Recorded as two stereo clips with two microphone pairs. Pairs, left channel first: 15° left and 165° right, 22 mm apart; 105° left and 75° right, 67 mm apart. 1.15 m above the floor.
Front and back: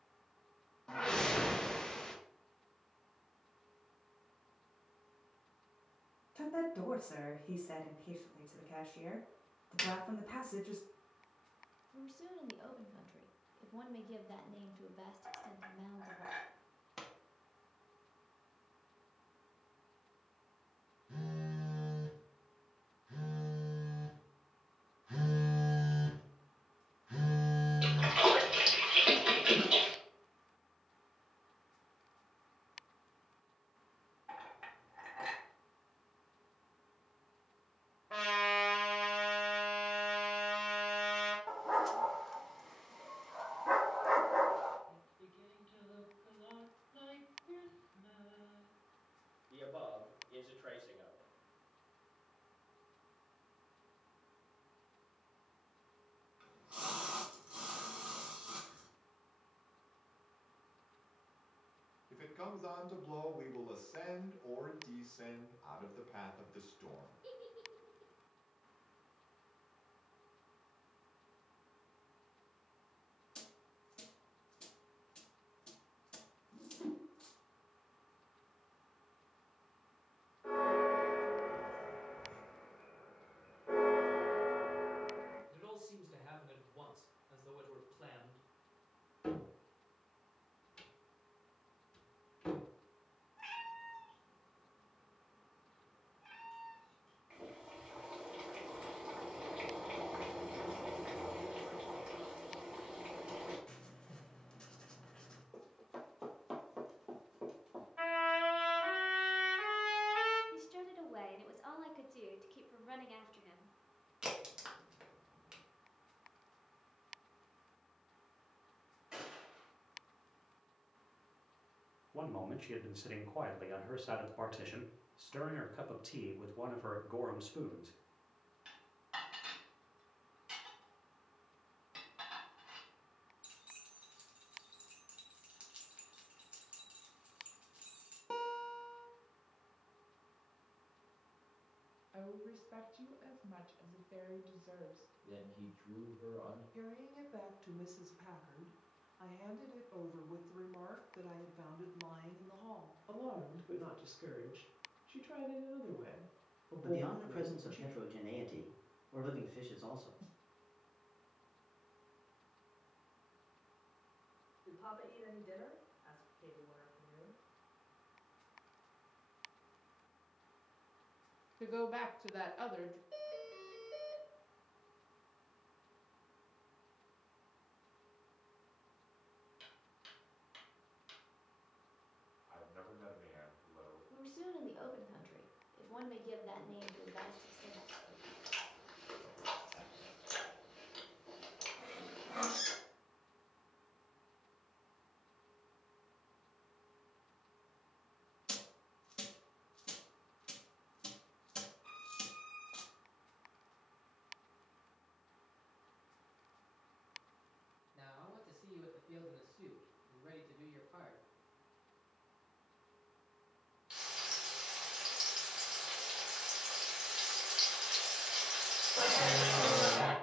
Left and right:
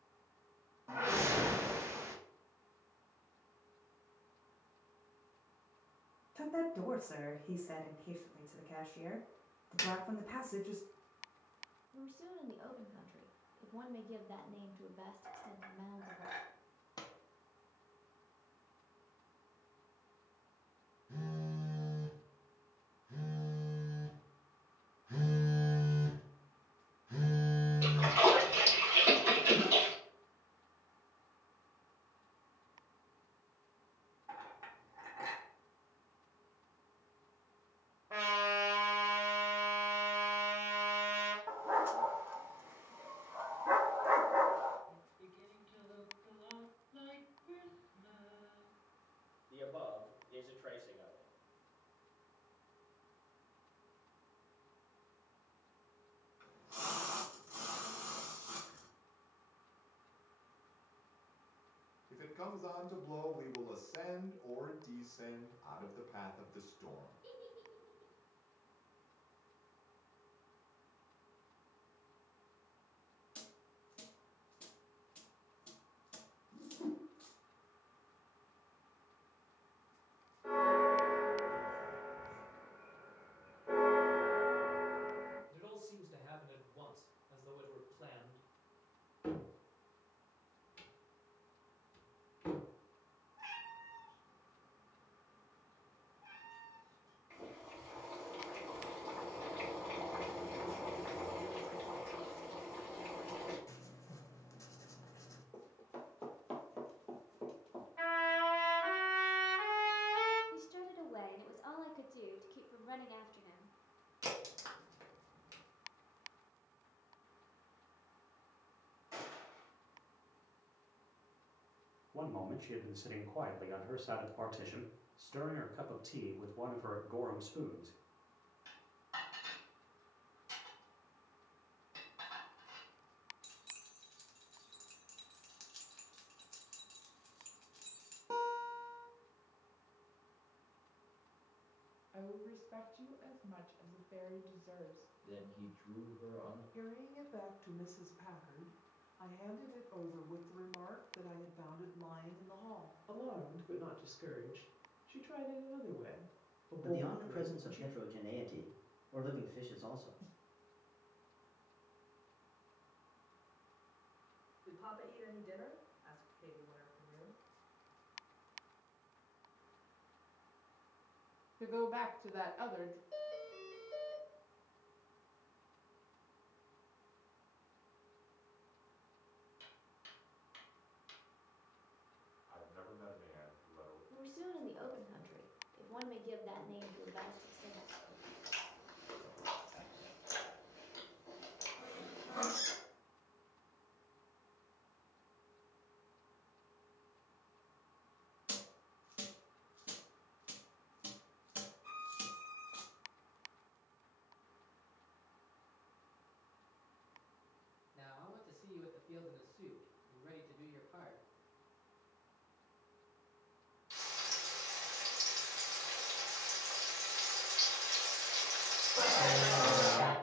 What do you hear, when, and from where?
0.9 s a whoosh: 35° right, 0.6 m
6.3 s a woman speaking: 30° left, 0.6 m
9.8 s a snare drum: 80° left, 0.5 m
11.9 s a woman speaking: 65° right, 0.6 m
15.2 s a clink: 150° right, 2 m
17.0 s a pop: 105° left, 0.6 m
21.1 s a phone buzzing: 130° right, 1.2 m
27.8 s a splash: 120° right, 1.3 m
34.3 s a clink: 115° right, 1.4 m
38.1 s a trumpet: 50° right, 1.1 m
41.5 s a dog barking: 80° right, 0.6 m
44.9 s singing: 10° left, 1.3 m
49.5 s a man speaking: 120° right, 1.8 m
56.4 s a splash: 130° right, 1.2 m
62.1 s a man speaking: 70° left, 0.9 m
67.2 s a giggle: 150° right, 1.6 m
73.3 s a dropped coin: 45° left, 0.7 m
76.5 s a whoosh: 65° left, 0.8 m
80.4 s a bell: 5° left, 1.1 m
85.5 s a man speaking: 110° right, 1.4 m
89.2 s a cupboard door: 45° left, 0.9 m
93.4 s a cat meowing: 55° right, 0.8 m
97.3 s boiling: 130° right, 1.7 m
103.7 s writing: 65° left, 0.6 m
105.5 s running footsteps: 70° left, 1.3 m; by 107.9 s 150° right, 1.4 m
108.0 s a trumpet: 140° right, 2 m
110.5 s a woman speaking: 95° left, 0.6 m
114.2 s a crack: 110° right, 1.1 m
119.1 s a gunshot: 110° right, 1.9 m
122.1 s a man speaking: 95° right, 0.8 m
128.7 s dishes clattering: 105° right, 1.6 m
133.4 s keys jangling: 170° right, 1.0 m
138.3 s a guitar: 40° right, 0.6 m
142.1 s a woman speaking: 135° right, 0.8 m
145.2 s a man speaking: 155° right, 1.3 m
146.7 s a woman speaking: 135° left, 0.8 m
153.1 s a woman speaking: 140° right, 1.1 m
156.8 s a man speaking: 100° right, 1.8 m
160.2 s a snare drum: 130° right, 0.7 m
164.7 s a woman speaking: 10° left, 1.0 m
171.6 s a woman speaking: 90° right, 0.6 m
173.1 s a doorbell: straight behind, 1.2 m
179.6 s footsteps: 100° right, 1.6 m; by 181.2 s 135° left, 1.1 m
182.5 s a man speaking: 145° right, 2 m
184.1 s a woman speaking: 5° right, 0.9 m
186.8 s chewing: 75° left, 1.1 m
191.8 s sawing: 110° left, 0.9 m
198.5 s a dropped coin: 25° right, 0.6 m
201.8 s a violin: 30° right, 1.1 m
207.9 s a man speaking: 145° right, 0.8 m
213.9 s frying: 110° right, 1.4 m
219.0 s a clap: 115° right, 0.9 m